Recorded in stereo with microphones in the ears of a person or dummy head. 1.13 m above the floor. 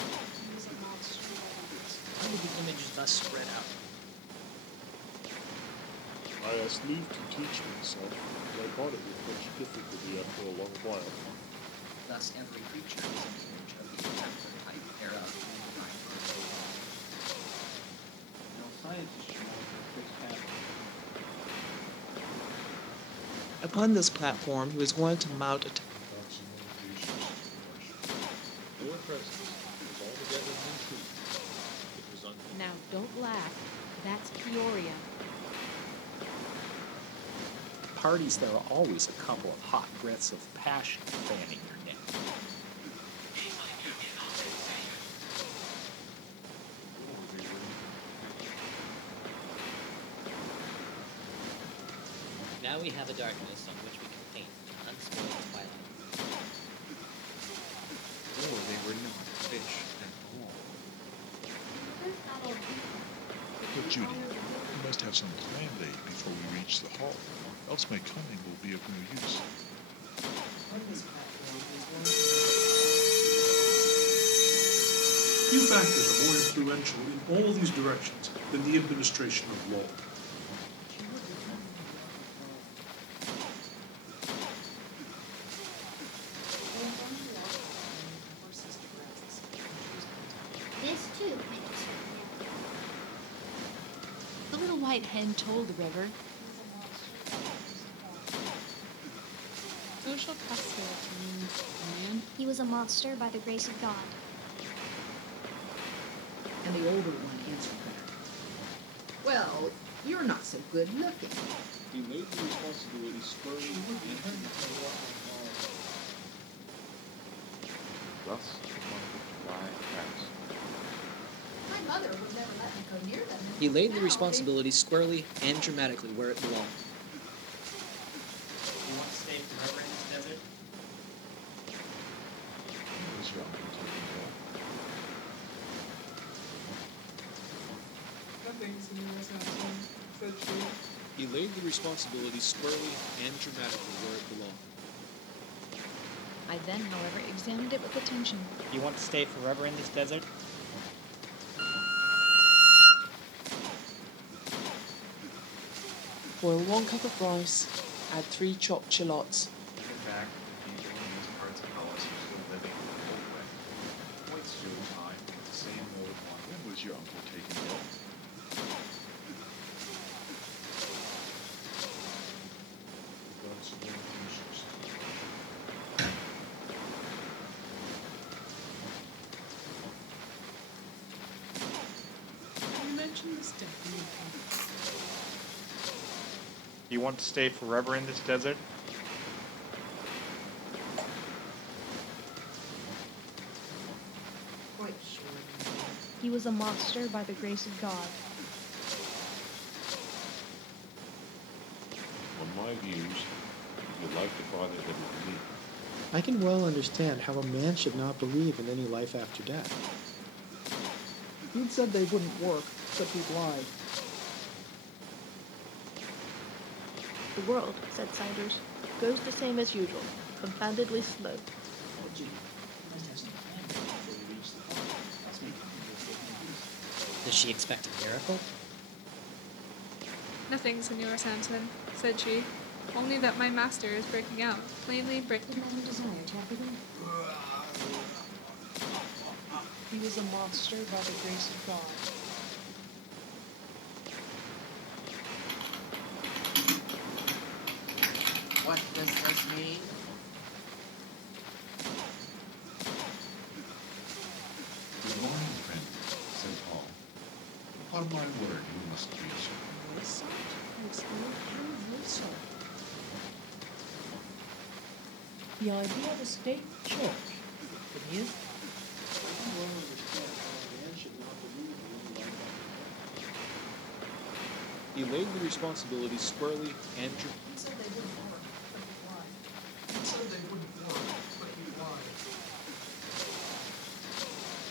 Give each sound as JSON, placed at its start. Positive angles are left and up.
{"t": 0.4, "sound": "a woman speaking", "side_deg": -60, "distance_m": 3.0}
{"t": 2.1, "sound": "a man speaking", "side_deg": -65, "distance_m": 0.9}
{"t": 6.4, "sound": "a man speaking", "side_deg": 20, "distance_m": 0.6}
{"t": 12.1, "sound": "a man speaking", "side_deg": 70, "distance_m": 2.5}
{"t": 18.5, "sound": "a man speaking", "side_deg": 30, "distance_m": 2.0}
{"t": 23.6, "sound": "a woman speaking", "side_deg": 0, "distance_m": 0.5}
{"t": 25.9, "sound": "a man speaking", "side_deg": 50, "distance_m": 4.5}
{"t": 28.8, "sound": "a man speaking", "side_deg": -25, "distance_m": 1.2}
{"t": 32.5, "sound": "a woman speaking", "side_deg": 45, "distance_m": 0.7}
{"t": 37.8, "sound": "a man speaking", "side_deg": -75, "distance_m": 0.6}
{"t": 43.3, "sound": "whispering", "side_deg": -80, "distance_m": 4.5}
{"t": 47.0, "sound": "a man speaking", "side_deg": 75, "distance_m": 2.5}
{"t": 52.6, "sound": "a man speaking", "side_deg": -35, "distance_m": 0.8}
{"t": 58.4, "sound": "a man speaking", "side_deg": 40, "distance_m": 0.9}
{"t": 61.7, "sound": "a woman speaking", "side_deg": 50, "distance_m": 4.5}
{"t": 63.7, "sound": "a man speaking", "side_deg": 60, "distance_m": 0.5}
{"t": 70.5, "sound": "a woman speaking", "side_deg": 50, "distance_m": 4.5}
{"t": 72.0, "sound": "an alarm", "side_deg": 75, "distance_m": 2.0}
{"t": 75.5, "sound": "a man speaking", "side_deg": -75, "distance_m": 2.5}
{"t": 80.8, "sound": "a man speaking", "side_deg": 80, "distance_m": 1.7}
{"t": 86.7, "sound": "a woman speaking", "side_deg": -75, "distance_m": 3.5}
{"t": 90.8, "sound": "a woman speaking", "side_deg": -60, "distance_m": 4.5}
{"t": 94.5, "sound": "a woman speaking", "side_deg": -80, "distance_m": 0.7}
{"t": 96.3, "sound": "a woman speaking", "side_deg": -35, "distance_m": 3.5}
{"t": 100.0, "sound": "a woman speaking", "side_deg": -20, "distance_m": 0.7}
{"t": 102.4, "sound": "a woman speaking", "side_deg": -60, "distance_m": 0.9}
{"t": 106.6, "sound": "a woman speaking", "side_deg": -60, "distance_m": 0.9}
{"t": 111.9, "sound": "a man speaking", "side_deg": -25, "distance_m": 2.0}
{"t": 113.5, "sound": "a man speaking", "side_deg": -50, "distance_m": 3.5}
{"t": 118.2, "sound": "a man speaking", "side_deg": -5, "distance_m": 1.0}
{"t": 121.7, "sound": "a woman speaking", "side_deg": 75, "distance_m": 3.5}
{"t": 123.6, "sound": "a man speaking", "side_deg": -45, "distance_m": 0.5}
{"t": 128.8, "sound": "a man speaking", "side_deg": 65, "distance_m": 3.5}
{"t": 132.9, "sound": "a man speaking", "side_deg": -25, "distance_m": 2.5}
{"t": 138.4, "sound": "a woman speaking", "side_deg": 55, "distance_m": 3.5}
{"t": 141.2, "sound": "a man speaking", "side_deg": 45, "distance_m": 0.6}
{"t": 146.5, "sound": "a woman speaking", "side_deg": 30, "distance_m": 0.5}
{"t": 148.7, "sound": "a man speaking", "side_deg": -30, "distance_m": 0.6}
{"t": 151.6, "sound": "a violin", "side_deg": -5, "distance_m": 0.7}
{"t": 156.4, "sound": "a woman speaking", "side_deg": 20, "distance_m": 0.8}
{"t": 159.8, "sound": "a man speaking", "side_deg": 75, "distance_m": 3.5}
{"t": 166.5, "sound": "a man speaking", "side_deg": 5, "distance_m": 1.4}
{"t": 173.2, "sound": "a man speaking", "side_deg": 50, "distance_m": 3.5}
{"t": 176.0, "sound": "a thud", "side_deg": -80, "distance_m": 5.0}
{"t": 182.7, "sound": "a woman speaking", "side_deg": -55, "distance_m": 1.3}
{"t": 184.5, "sound": "a dropped coin", "side_deg": -10, "distance_m": 0.8}
{"t": 186.9, "sound": "a man speaking", "side_deg": 0, "distance_m": 0.7}
{"t": 191.0, "sound": "dripping", "side_deg": -25, "distance_m": 2.0}
{"t": 194.7, "sound": "a woman speaking", "side_deg": -50, "distance_m": 4.0}
{"t": 196.2, "sound": "a woman speaking", "side_deg": 5, "distance_m": 0.5}
{"t": 202.4, "sound": "a man speaking", "side_deg": 30, "distance_m": 1.5}
{"t": 206.1, "sound": "a man speaking", "side_deg": -30, "distance_m": 0.6}
{"t": 211.5, "sound": "a woman speaking", "side_deg": 30, "distance_m": 0.6}
{"t": 217.4, "sound": "a woman speaking", "side_deg": -10, "distance_m": 0.8}
{"t": 222.0, "sound": "a man speaking", "side_deg": -55, "distance_m": 3.5}
{"t": 227.2, "sound": "a man speaking", "side_deg": -35, "distance_m": 0.8}
{"t": 230.5, "sound": "a woman speaking", "side_deg": 50, "distance_m": 0.9}
{"t": 235.5, "sound": "a woman speaking", "side_deg": -55, "distance_m": 1.3}
{"t": 236.9, "sound": "laughter", "side_deg": -75, "distance_m": 2.5}
{"t": 239.9, "sound": "a woman speaking", "side_deg": -50, "distance_m": 1.1}
{"t": 245.5, "sound": "typing on a keyboard", "side_deg": -25, "distance_m": 3.0}
{"t": 248.6, "sound": "a woman speaking", "side_deg": 70, "distance_m": 2.5}
{"t": 255.0, "sound": "a man speaking", "side_deg": 65, "distance_m": 2.5}
{"t": 259.7, "sound": "a woman speaking", "side_deg": -65, "distance_m": 0.9}
{"t": 265.6, "sound": "a woman speaking", "side_deg": -35, "distance_m": 1.3}
{"t": 269.2, "sound": "a man speaking", "side_deg": -45, "distance_m": 3.0}
{"t": 274.9, "sound": "a man speaking", "side_deg": 0, "distance_m": 0.6}
{"t": 277.4, "sound": "a woman speaking", "side_deg": 60, "distance_m": 5.0}
{"t": 279.9, "sound": "a woman speaking", "side_deg": 85, "distance_m": 5.0}